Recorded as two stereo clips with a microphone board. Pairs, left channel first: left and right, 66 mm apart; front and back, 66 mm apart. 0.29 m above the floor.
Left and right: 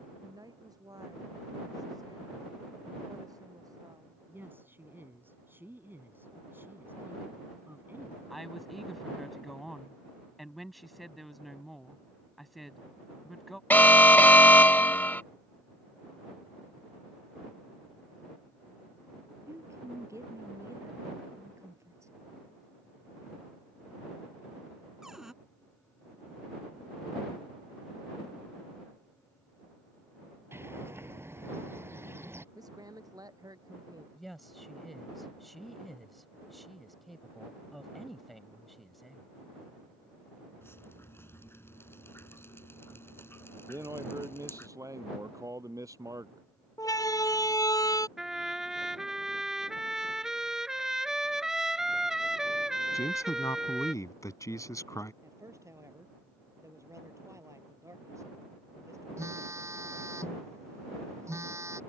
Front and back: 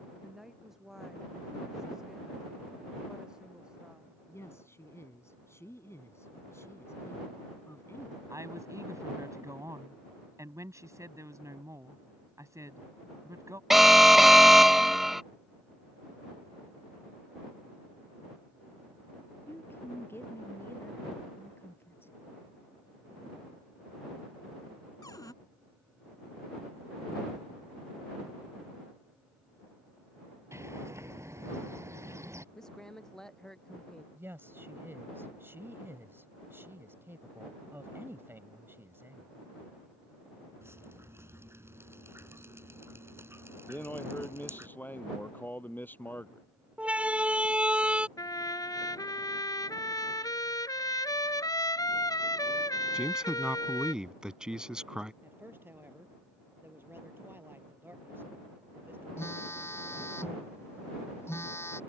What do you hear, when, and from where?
0.2 s a woman speaking: 95° right; by 4.2 s 100° right
4.3 s a woman speaking: 40° right
8.3 s a woman speaking: straight behind
13.7 s an alarm: 100° left
19.5 s a woman speaking: 50° right
25.0 s a cupboard door: 5° right
30.5 s a bird: 135° right
32.5 s a man speaking: 80° right
34.1 s a woman speaking: straight behind
40.6 s dripping: 135° left
43.7 s a man speaking: 60° right
46.8 s a siren: 110° left; by 48.1 s 105° left
48.2 s a trumpet: 5° right
52.9 s a man speaking: 105° left
55.2 s a man speaking: 125° right
59.2 s a phone buzzing: 50° right